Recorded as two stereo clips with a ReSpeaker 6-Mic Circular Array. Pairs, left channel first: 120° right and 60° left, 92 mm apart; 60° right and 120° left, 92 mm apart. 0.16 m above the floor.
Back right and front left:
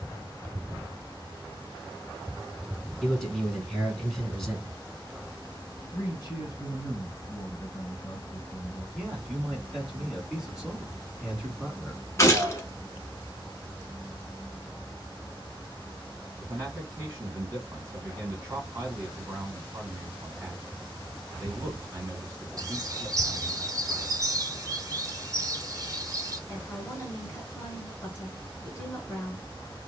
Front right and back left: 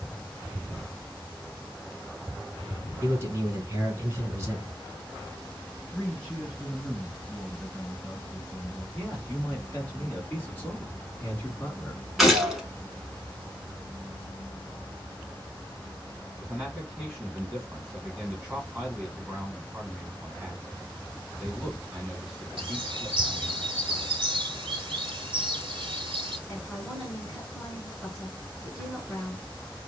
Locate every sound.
3.0 s a man speaking: 155° left, 1.5 m
5.9 s a man speaking: 130° right, 1.9 m
8.9 s a man speaking: 20° right, 1.7 m
12.2 s a gunshot: 150° right, 0.8 m
16.4 s a man speaking: 45° left, 1.8 m
22.6 s a bird: 110° left, 0.5 m
26.5 s a woman speaking: 140° right, 1.9 m